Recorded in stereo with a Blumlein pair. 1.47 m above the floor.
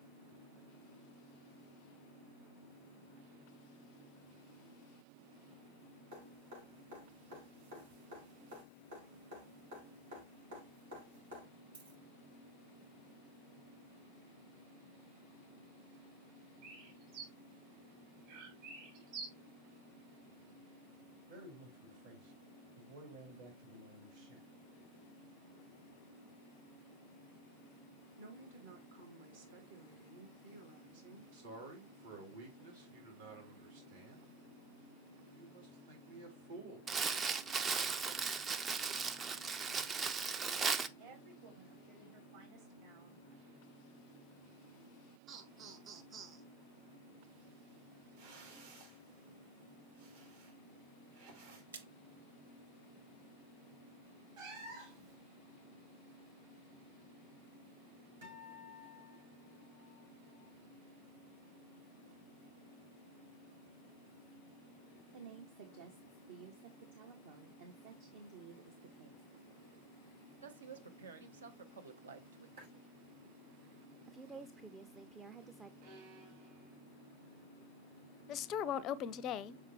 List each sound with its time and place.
6.1 s dripping: 70° right, 5 m
11.7 s a dropped coin: 65° right, 2.5 m
16.6 s a bird: 45° right, 3.5 m
21.3 s a man speaking: 60° right, 5 m
28.2 s a woman speaking: 65° right, 3 m
31.3 s a man speaking: 65° right, 3.5 m
36.9 s crumpling: 20° right, 0.5 m
41.0 s a woman speaking: 50° right, 3.5 m
45.3 s laughter: 30° right, 1.8 m
48.2 s a whoosh: 55° right, 2 m
51.7 s a splash: 70° right, 0.8 m
54.4 s a cat meowing: 45° right, 2 m
58.2 s a guitar: 70° right, 5.5 m
65.1 s a woman speaking: 50° right, 1.0 m
70.4 s a woman speaking: 70° right, 1.0 m
72.6 s a running tap: 70° right, 5.5 m
74.1 s a woman speaking: 15° right, 0.6 m
75.8 s a violin: 50° right, 3 m
78.3 s a woman speaking: 35° left, 0.5 m